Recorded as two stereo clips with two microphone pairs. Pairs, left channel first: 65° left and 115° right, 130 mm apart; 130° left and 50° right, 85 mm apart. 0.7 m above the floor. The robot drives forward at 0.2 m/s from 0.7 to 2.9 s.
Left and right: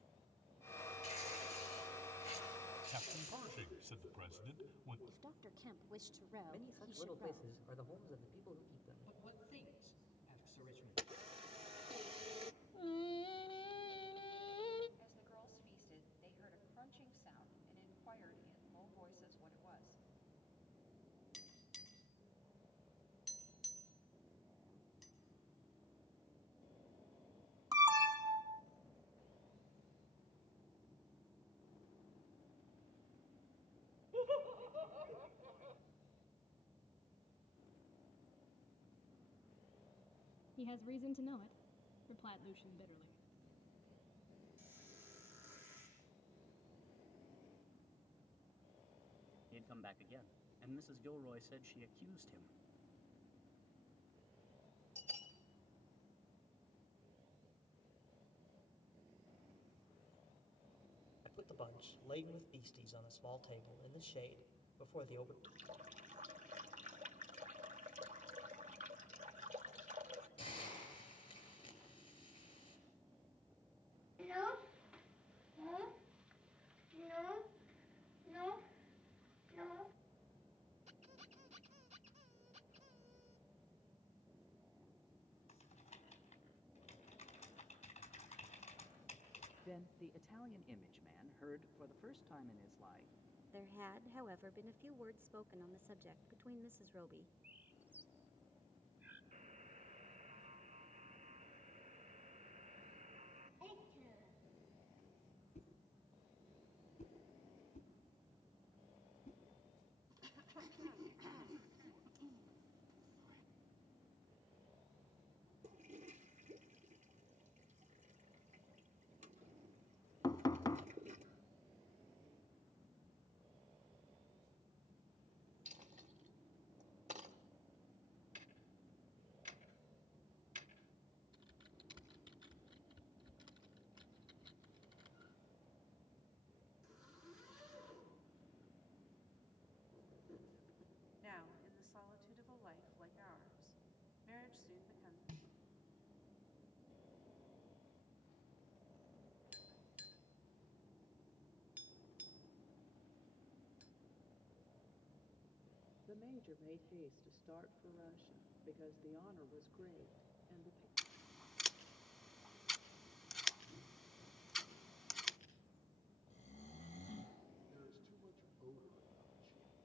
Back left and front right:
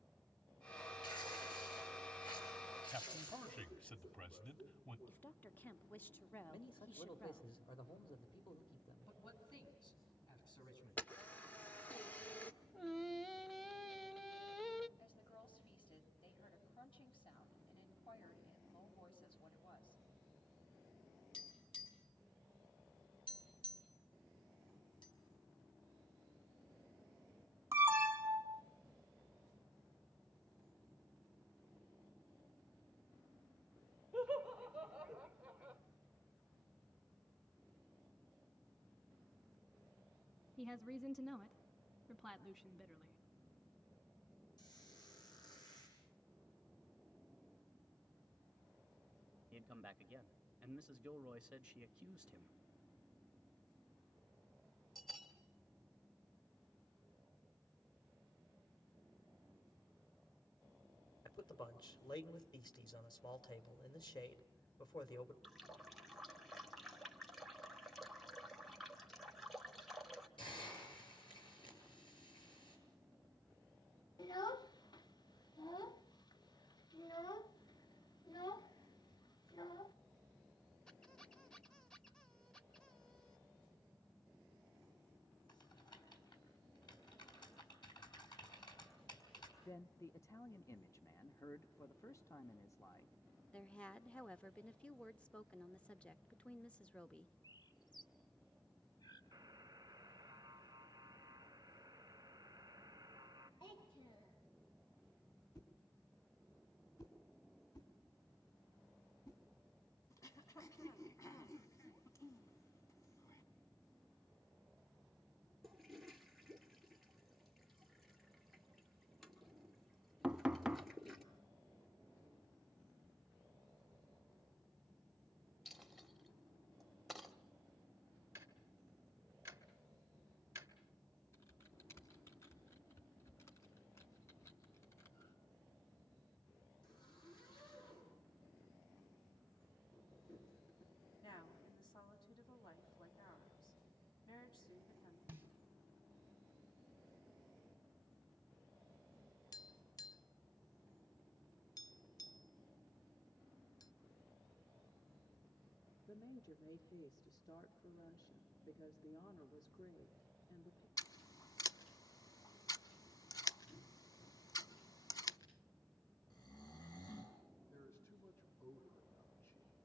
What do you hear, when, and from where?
1.0 s tearing paper: 100° left, 9.5 m
2.9 s a man speaking: 155° right, 5 m
5.1 s a woman speaking: 170° right, 0.9 m
6.5 s a man speaking: 135° left, 2.5 m
9.1 s a man speaking: 100° left, 8 m
11.0 s a camera shutter: 160° right, 1.5 m
12.7 s singing: 45° left, 0.5 m
15.0 s a woman speaking: 135° left, 5.5 m
21.3 s tapping: 155° left, 5.5 m
27.7 s an alarm: 85° right, 1.2 m
34.1 s laughter: 130° right, 2 m
40.6 s a woman speaking: 45° left, 0.7 m
44.6 s a squeak: 165° left, 8 m
49.5 s a man speaking: 105° right, 0.8 m
55.0 s a bell: 145° right, 3.5 m
61.2 s a man speaking: 105° left, 2.5 m
65.4 s a running tap: 140° right, 2 m
70.4 s a hiss: 110° left, 9 m
74.2 s a child speaking: 160° left, 0.6 m
80.9 s a squeak: 150° right, 1.7 m
85.5 s typing on a keyboard: 95° left, 5 m
89.6 s a man speaking: 155° left, 0.8 m
93.5 s a woman speaking: 170° right, 0.8 m
97.4 s a bird: 165° left, 1.5 m
99.3 s a buzzer: 95° right, 1.8 m
103.6 s a child speaking: 160° left, 9.5 m
105.5 s a whoosh: 90° left, 4 m
110.1 s throat clearing: 175° right, 1.9 m
115.6 s a toilet flushing: 140° right, 2 m
120.2 s knocking: 25° left, 0.6 m
125.7 s a dropped coin: 140° right, 1.4 m
128.3 s ticking: 105° right, 2 m
131.3 s typing on a keyboard: 170° right, 2.5 m
136.8 s a zipper: 155° left, 9.5 m
141.2 s a woman speaking: 160° left, 4 m
145.3 s a snare drum: 115° right, 3 m
149.5 s tapping: 165° left, 0.6 m
156.1 s a woman speaking: 165° left, 1.8 m
161.0 s scissors: 150° left, 0.8 m
166.3 s snoring: 95° left, 7.5 m
167.7 s a man speaking: 170° right, 4.5 m